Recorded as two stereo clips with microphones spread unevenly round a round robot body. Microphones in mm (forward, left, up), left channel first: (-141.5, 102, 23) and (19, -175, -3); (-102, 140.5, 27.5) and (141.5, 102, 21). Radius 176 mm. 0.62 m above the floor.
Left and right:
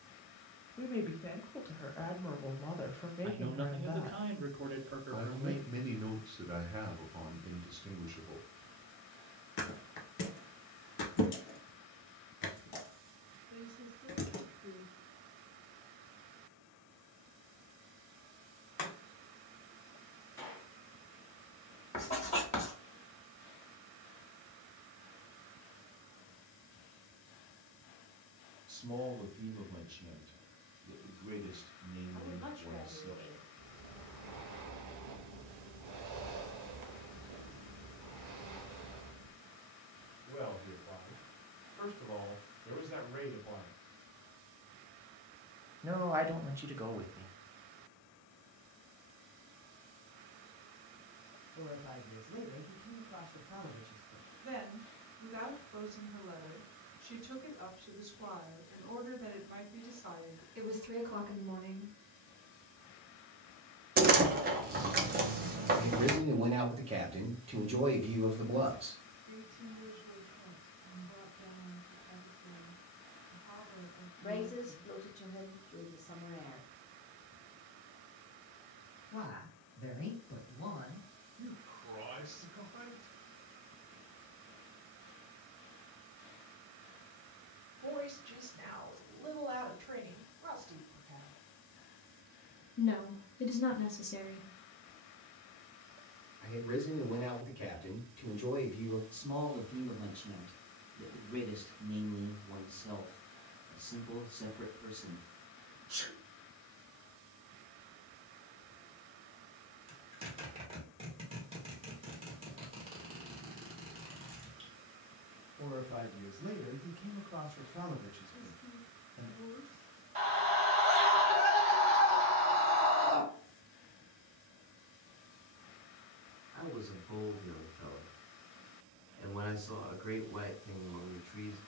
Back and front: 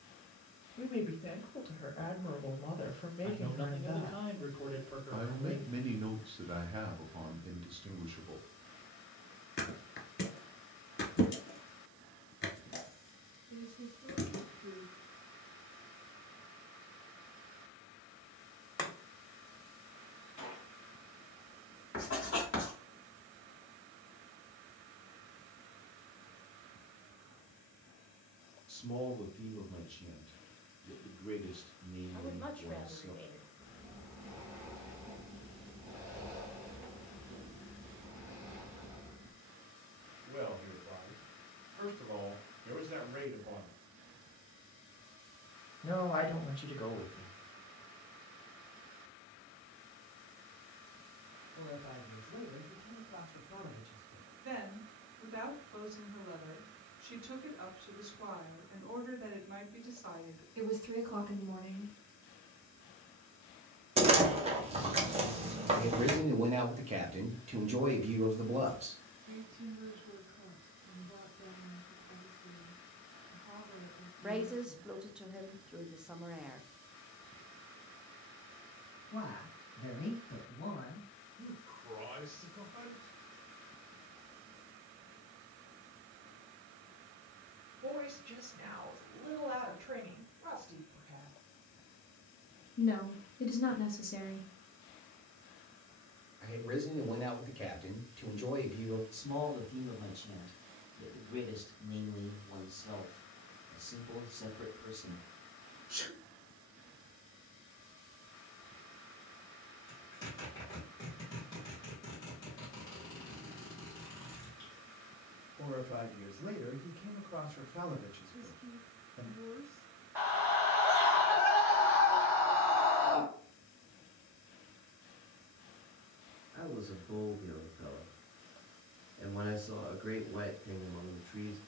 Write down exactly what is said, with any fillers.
We may be thankful to her admirable mother for making I know her nothing of that. the kind, retorted Perker I'll firmly. make many notes that I have upon indistinguishable. It is historical proof Small the theme of my chant, yet the greatest, namely, I would much rather slow- remain in. Well, he replied, first of all, there was that raid upon it. No, I don't want you to go with me. Four or five years later, he came across Rukalovich's book. Then, without closing her letter, she took it up to the squire in order that it might be decided. It was three o'clock in the morning. They had risen and went out with the captain to enjoy a view of the bluffs. Great timbers were cut and brought down to Carlsbad, the harbour of Breezes floated to him through the summer air. Why, there ain't but one. You Christ-God! Voice just now is a little out of training. Rusty, perhaps. No, it is not necessary. I had risen and went out with the captain to enjoy a view of... Small the theme of my chant, yet the greatest, namely, oneself, a simple, separate person. Four or five years later, he came across Rukalovich's book. His teeth and worse? I was a bold young fellow, and when I saw a great white thing among the trees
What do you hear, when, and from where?
0.8 s a woman speaking: 155° right, 0.6 m
3.2 s a man speaking: 100° right, 0.9 m
5.1 s a man speaking: 20° right, 0.6 m
9.6 s a thud: 125° left, 1.2 m
13.5 s a woman speaking: straight ahead, 2 m
18.8 s chopping: 95° left, 1.1 m
20.4 s a gunshot: 160° right, 1.2 m
21.9 s writing: 170° right, 1.6 m
28.7 s a man speaking: 105° right, 1.2 m
32.1 s a woman speaking: 85° left, 1.2 m
33.6 s breathing: 90° right, 0.6 m
40.3 s a man speaking: 25° left, 1.2 m
45.8 s a man speaking: 130° right, 0.6 m
51.5 s a man speaking: 65° right, 2 m
54.4 s a woman speaking: 15° right, 2.0 m
60.5 s a woman speaking: 75° right, 1.4 m
64.0 s a door slam: 45° right, 0.5 m
65.7 s a man speaking: 25° right, 0.7 m
69.2 s a woman speaking: 40° right, 1.9 m
74.2 s a woman speaking: 70° left, 0.5 m
79.1 s a man speaking: 165° left, 1.3 m
81.4 s a man speaking: 70° right, 0.7 m
87.8 s a woman speaking: 50° right, 1.4 m
92.8 s a woman speaking: 160° left, 0.6 m
96.4 s a man speaking: 100° left, 1.2 m
99.1 s a man speaking: 150° right, 1.6 m
105.9 s a sneeze: 55° right, 1.7 m
109.9 s a zipper: 120° right, 1.2 m
115.6 s a man speaking: 20° right, 1.0 m
118.3 s a woman speaking: 55° left, 0.7 m
120.2 s a scream: 75° right, 0.6 m
126.5 s a man speaking: 45° right, 2.0 m